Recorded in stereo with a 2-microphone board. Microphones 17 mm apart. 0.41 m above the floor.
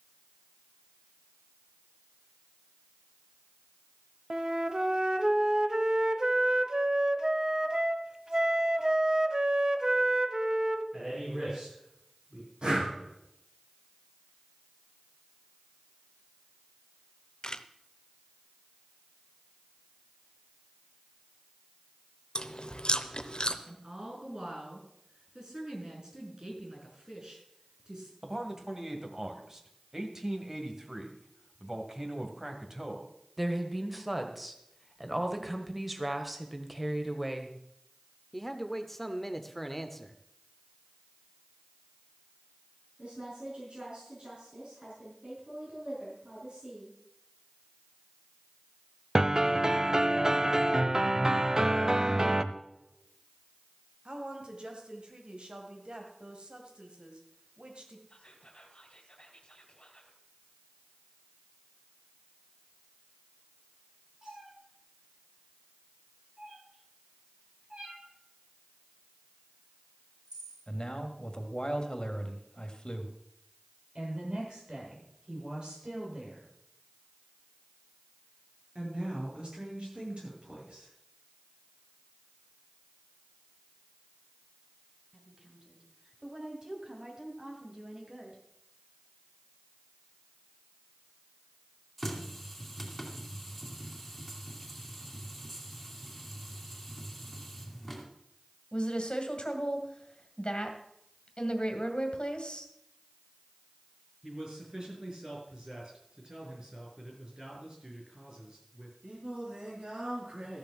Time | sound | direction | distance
4.3 | a flute | 40° right (ahead or behind) | 0.8 m
10.9 | a man speaking | 35° right (ahead or behind) | 5.5 m
12.6 | breathing | 50° right (ahead or behind) | 5 m
17.4 | a camera shutter | 40° left (ahead or behind) | 0.7 m
22.4 | chewing | 55° left (ahead or behind) | 0.8 m
23.7 | a woman speaking | 35° right (ahead or behind) | 6 m
28.2 | a man speaking | 20° right (ahead or behind) | 2 m
33.4 | a woman speaking | 5° right (ahead or behind) | 1.7 m
38.3 | a man speaking | 10° left (ahead or behind) | 0.9 m
43.0 | a woman speaking | 60° right (ahead or behind) | 5.5 m
49.1 | a piano | 35° right (ahead or behind) | 0.6 m
54.0 | a woman speaking | 60° right (ahead or behind) | 1.9 m
58.1 | whispering | 55° left (ahead or behind) | 2.5 m
64.2 | a cat meowing | 55° right (ahead or behind) | 6 m
70.7 | a man speaking | 55° left (ahead or behind) | 1.9 m
74.0 | a woman speaking | 50° right (ahead or behind) | 8.5 m
78.8 | a woman speaking | 65° right (ahead or behind) | 8 m
85.1 | a woman speaking | 35° right (ahead or behind) | 3.5 m
92.0 | a running tap | centre (ahead or behind) | 2.5 m
98.7 | a woman speaking | 65° left (ahead or behind) | 2 m
104.2 | a man speaking | 40° right (ahead or behind) | 6.5 m
109.0 | singing | 70° right (ahead or behind) | 4.5 m